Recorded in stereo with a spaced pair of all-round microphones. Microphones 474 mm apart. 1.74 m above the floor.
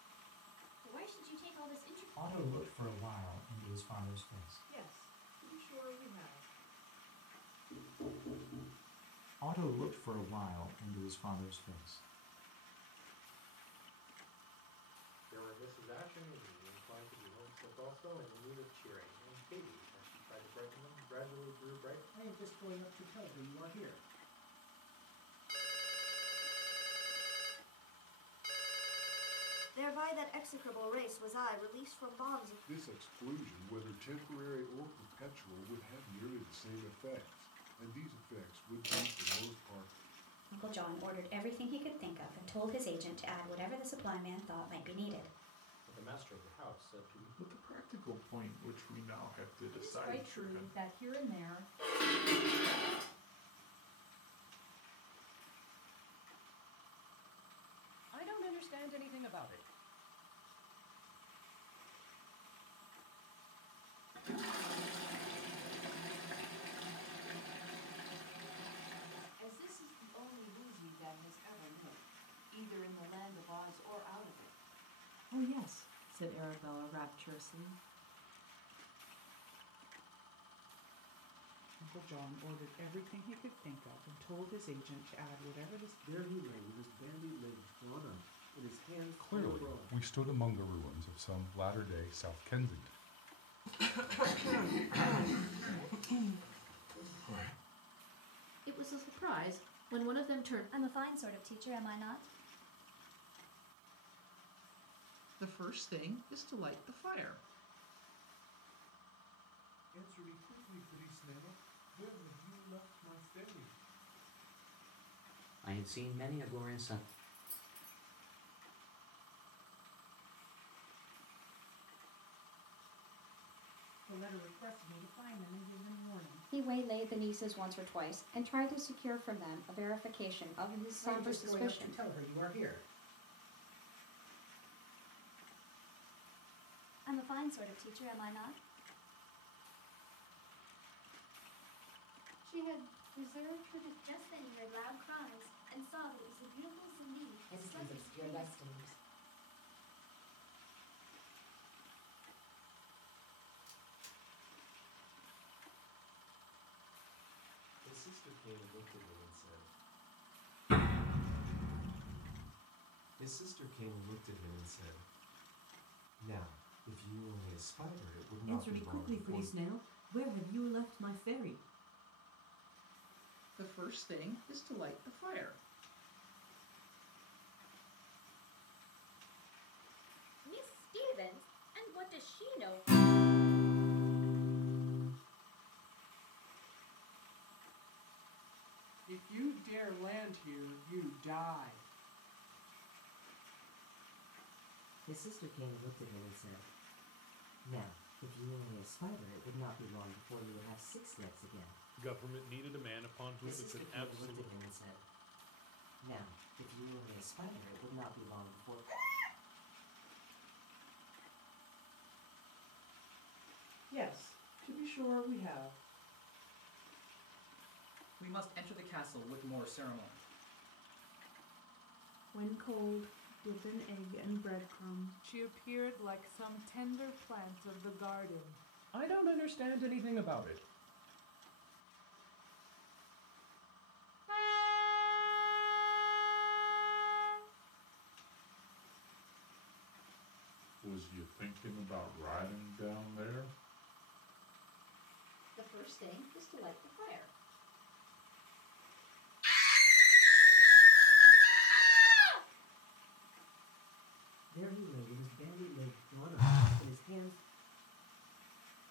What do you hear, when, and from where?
0.8 s a woman speaking: 20° left (ahead or behind), 2 m
2.2 s a man speaking: 50° right (ahead or behind), 1.9 m
4.7 s a woman speaking: 30° right (ahead or behind), 1.6 m
7.7 s knocking: 30° left (ahead or behind), 2.5 m
9.4 s a man speaking: 45° left (ahead or behind), 1.0 m
15.3 s a man speaking: 25° left (ahead or behind), 3.5 m
22.1 s a man speaking: 20° left (ahead or behind), 3 m
25.5 s a ringtone: 15° right (ahead or behind), 1.7 m
29.8 s a woman speaking: 40° left (ahead or behind), 0.7 m
32.7 s a man speaking: centre (ahead or behind), 1.2 m
38.8 s crumpling: 30° right (ahead or behind), 1.1 m
40.5 s a woman speaking: 15° right (ahead or behind), 1.5 m
45.9 s a man speaking: centre (ahead or behind), 1.9 m
47.4 s a man speaking: 30° left (ahead or behind), 1.7 m
49.7 s a woman speaking: 70° right (ahead or behind), 1.5 m
51.8 s dishes clattering: centre (ahead or behind), 1.7 m
58.1 s a woman speaking: 55° left (ahead or behind), 0.6 m
64.2 s a toilet flushing: 25° right (ahead or behind), 0.8 m
69.4 s a woman speaking: 55° right (ahead or behind), 1.3 m
75.3 s a woman speaking: 35° right (ahead or behind), 0.7 m
81.8 s a woman speaking: 20° right (ahead or behind), 0.7 m
86.0 s a man speaking: 30° right (ahead or behind), 0.9 m
89.2 s a man speaking: 65° left (ahead or behind), 0.6 m
93.7 s throat clearing: 35° left (ahead or behind), 0.9 m
98.7 s a woman speaking: 30° right (ahead or behind), 0.8 m
100.7 s a woman speaking: 60° right (ahead or behind), 0.8 m
105.4 s a woman speaking: 35° right (ahead or behind), 0.6 m
109.9 s a man speaking: 20° left (ahead or behind), 3 m
115.6 s a man speaking: centre (ahead or behind), 1.6 m
117.1 s keys jangling: 30° left (ahead or behind), 3.5 m
124.1 s a woman speaking: 45° left (ahead or behind), 1.4 m
126.5 s a woman speaking: 10° right (ahead or behind), 1.0 m
131.0 s a man speaking: 70° right (ahead or behind), 1.0 m
137.1 s a woman speaking: 55° left (ahead or behind), 0.9 m
142.4 s a woman speaking: 15° left (ahead or behind), 3 m
144.0 s a woman speaking: 35° right (ahead or behind), 1.3 m
147.5 s a woman speaking: 10° left (ahead or behind), 3 m
153.7 s a camera shutter: 15° right (ahead or behind), 2 m
157.8 s a man speaking: 5° right (ahead or behind), 2.0 m
160.7 s an explosion: 35° left (ahead or behind), 2.5 m
163.2 s a man speaking: 60° right (ahead or behind), 1.8 m
168.5 s a man speaking: 35° right (ahead or behind), 0.8 m
173.6 s a woman speaking: 25° right (ahead or behind), 0.8 m
180.4 s a woman speaking: 25° left (ahead or behind), 0.6 m
182.9 s a guitar: 30° left (ahead or behind), 1.4 m
189.1 s a woman speaking: 45° right (ahead or behind), 1.1 m
195.1 s a man speaking: 45° left (ahead or behind), 1.1 m
202.0 s a man speaking: centre (ahead or behind), 0.6 m
203.4 s a man speaking: 55° right (ahead or behind), 0.9 m
208.9 s a baby crying: 10° left (ahead or behind), 4 m
213.9 s a woman speaking: 15° left (ahead or behind), 1.7 m
218.2 s a man speaking: 30° left (ahead or behind), 2 m
222.3 s a woman speaking: 30° left (ahead or behind), 0.5 m
225.2 s a woman speaking: 40° left (ahead or behind), 0.5 m
228.9 s a woman speaking: 70° right (ahead or behind), 0.5 m
234.3 s a trumpet: 15° right (ahead or behind), 1.3 m
240.8 s a man speaking: 10° left (ahead or behind), 2 m
245.6 s a woman speaking: 20° left (ahead or behind), 3 m
249.4 s a scream: 30° left (ahead or behind), 1.6 m
254.5 s a man speaking: 35° left (ahead or behind), 2.5 m
256.4 s a phone buzzing: 55° left (ahead or behind), 0.6 m